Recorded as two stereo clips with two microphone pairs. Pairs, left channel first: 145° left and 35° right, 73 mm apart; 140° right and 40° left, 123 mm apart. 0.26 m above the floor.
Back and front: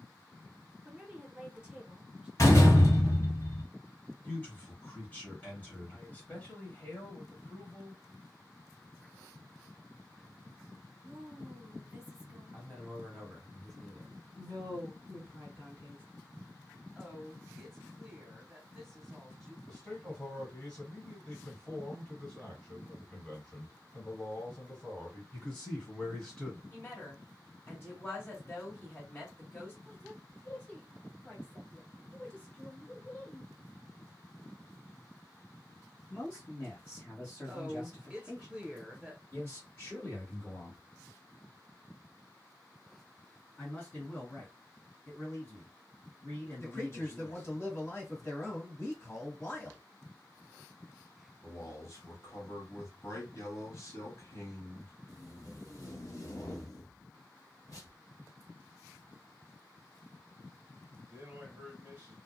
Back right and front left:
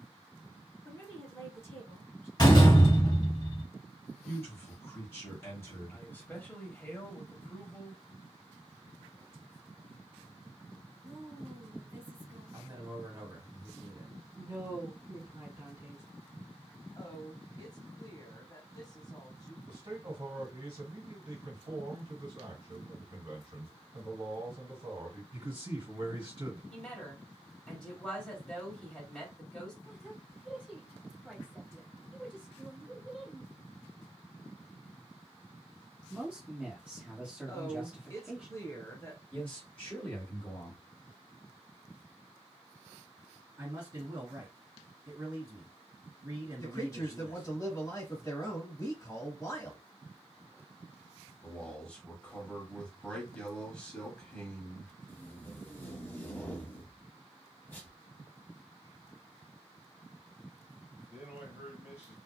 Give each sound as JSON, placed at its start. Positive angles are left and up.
{"t": 0.8, "sound": "a woman speaking", "azimuth_deg": -95, "distance_m": 1.2}
{"t": 2.4, "sound": "a door slam", "azimuth_deg": 175, "distance_m": 1.3}
{"t": 4.2, "sound": "a man speaking", "azimuth_deg": -175, "distance_m": 1.0}
{"t": 5.9, "sound": "a man speaking", "azimuth_deg": 180, "distance_m": 1.1}
{"t": 11.0, "sound": "a woman speaking", "azimuth_deg": 25, "distance_m": 1.3}
{"t": 12.5, "sound": "a man speaking", "azimuth_deg": 70, "distance_m": 1.6}
{"t": 14.4, "sound": "a woman speaking", "azimuth_deg": 80, "distance_m": 1.9}
{"t": 16.9, "sound": "a woman speaking", "azimuth_deg": -120, "distance_m": 1.3}
{"t": 19.7, "sound": "a man speaking", "azimuth_deg": 75, "distance_m": 1.7}
{"t": 25.3, "sound": "a man speaking", "azimuth_deg": 70, "distance_m": 1.7}
{"t": 26.7, "sound": "a woman speaking", "azimuth_deg": 140, "distance_m": 1.5}
{"t": 29.9, "sound": "a woman speaking", "azimuth_deg": 105, "distance_m": 1.5}
{"t": 36.1, "sound": "a man speaking", "azimuth_deg": 110, "distance_m": 1.2}
{"t": 37.5, "sound": "a woman speaking", "azimuth_deg": -100, "distance_m": 1.2}
{"t": 39.3, "sound": "a man speaking", "azimuth_deg": 170, "distance_m": 1.6}
{"t": 43.6, "sound": "a man speaking", "azimuth_deg": 75, "distance_m": 1.9}
{"t": 46.6, "sound": "a man speaking", "azimuth_deg": 180, "distance_m": 1.3}
{"t": 51.4, "sound": "a man speaking", "azimuth_deg": 145, "distance_m": 1.2}
{"t": 55.1, "sound": "tape being pulled", "azimuth_deg": 150, "distance_m": 0.9}
{"t": 61.1, "sound": "a man speaking", "azimuth_deg": -5, "distance_m": 1.0}